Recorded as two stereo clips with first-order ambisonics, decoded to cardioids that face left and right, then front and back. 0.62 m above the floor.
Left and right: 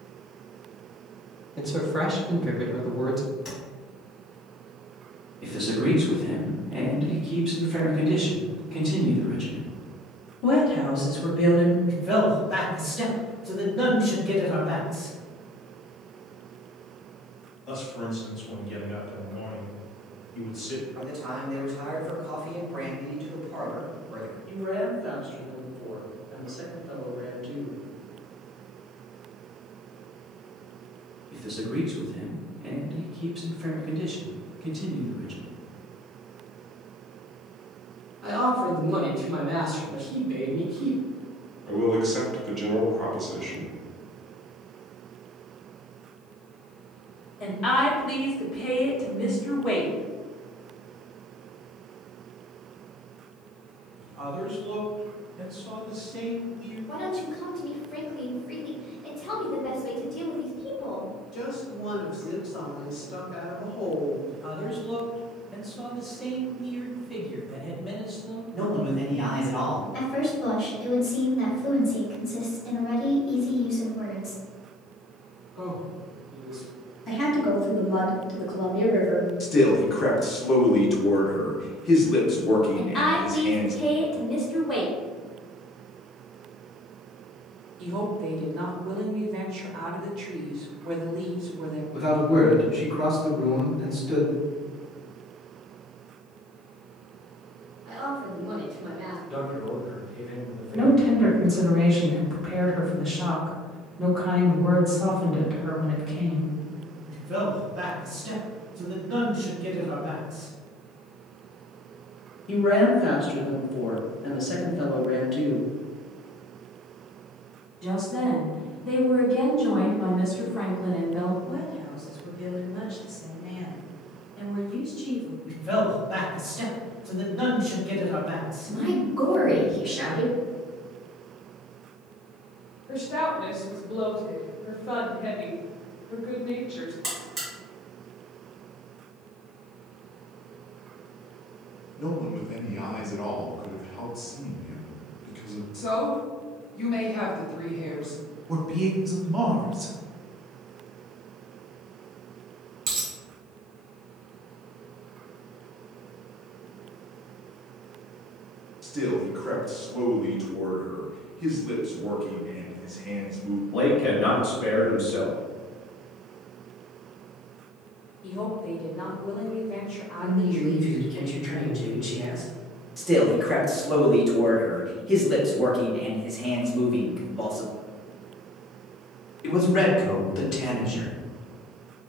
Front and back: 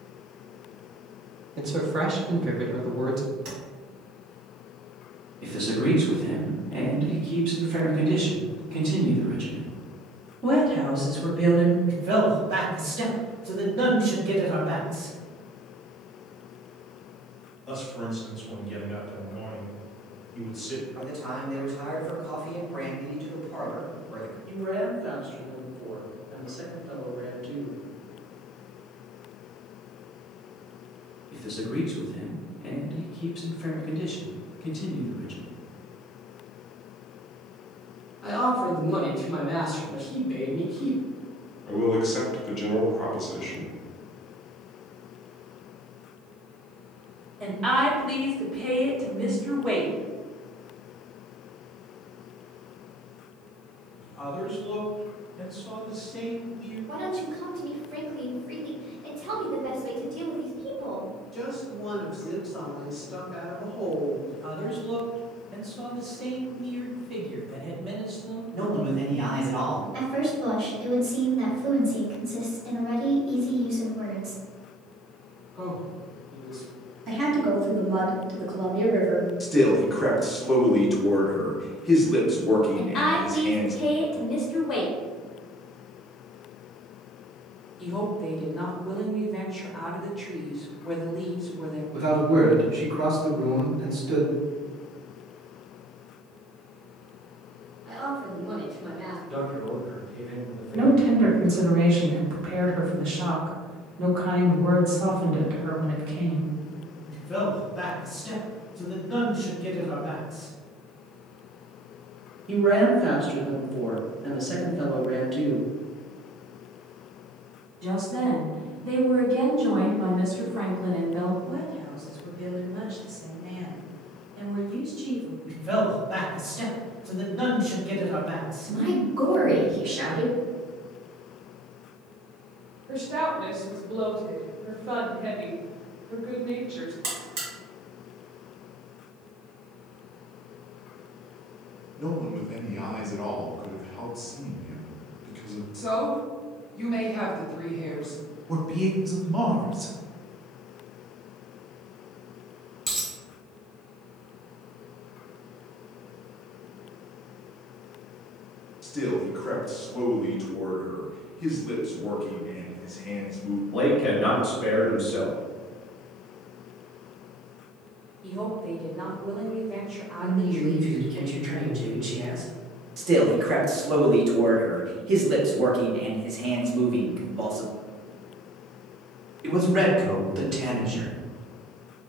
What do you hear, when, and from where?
1.6 s a man speaking: 170° right, 0.6 m
3.5 s tapping: 155° left, 1.9 m
5.4 s a man speaking: 170° right, 1.9 m
10.4 s a woman speaking: 100° left, 0.8 m
11.8 s a man speaking: 175° right, 1.7 m
17.7 s a man speaking: 55° left, 1.1 m
20.9 s a man speaking: 140° right, 1.2 m
24.5 s a woman speaking: 160° right, 1.8 m
31.3 s a man speaking: straight ahead, 0.7 m
38.2 s a man speaking: 45° right, 1.1 m
41.7 s a man speaking: 20° right, 0.7 m
47.4 s a woman speaking: 120° left, 1.1 m
54.0 s a man speaking: 70° right, 1.2 m
56.9 s a woman speaking: 150° left, 1.7 m
61.3 s a woman speaking: 65° left, 1.0 m
64.3 s a man speaking: 170° right, 0.7 m
68.5 s a man speaking: 175° right, 1.9 m
69.9 s a woman speaking: 145° left, 1.7 m
75.5 s a man speaking: 10° right, 1.2 m
77.1 s a woman speaking: 140° left, 1.1 m
79.4 s a man speaking: 65° left, 0.6 m
82.8 s a woman speaking: 15° left, 0.6 m
87.8 s a woman speaking: 85° right, 0.8 m
91.9 s a man speaking: 165° left, 1.9 m
97.8 s a man speaking: 95° right, 0.9 m
99.3 s a man speaking: 70° left, 1.4 m
100.7 s a woman speaking: 165° right, 1.0 m
107.1 s a man speaking: 65° right, 1.4 m
112.5 s a woman speaking: 115° left, 0.8 m
117.8 s a woman speaking: 170° left, 1.5 m
121.5 s a woman speaking: 160° left, 1.7 m
125.5 s a man speaking: 150° right, 1.4 m
128.7 s a woman speaking: straight behind, 1.2 m
132.9 s a woman speaking: 140° left, 1.7 m
137.0 s a buzzer: 165° right, 1.5 m
142.0 s a man speaking: 40° left, 0.7 m
145.7 s a woman speaking: 50° left, 0.9 m
148.5 s a man speaking: 120° right, 0.5 m
152.9 s a dropped coin: 110° right, 0.9 m
158.8 s a man speaking: 20° right, 0.7 m
163.7 s a man speaking: 50° left, 0.8 m
168.2 s a woman speaking: 115° left, 1.0 m
170.2 s a man speaking: 145° left, 1.9 m
173.0 s a man speaking: straight behind, 0.7 m
179.4 s a man speaking: 125° left, 1.1 m